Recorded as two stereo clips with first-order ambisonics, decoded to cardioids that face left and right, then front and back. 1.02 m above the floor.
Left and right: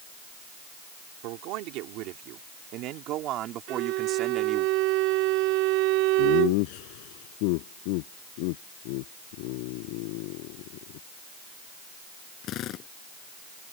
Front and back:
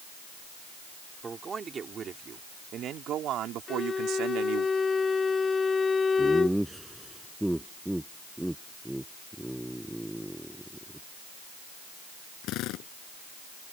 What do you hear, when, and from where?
1.2 s a man speaking: 110° right; by 4.7 s 150° right
3.7 s a violin: 75° right
6.2 s laughter: 95° left
12.4 s a drill: 40° left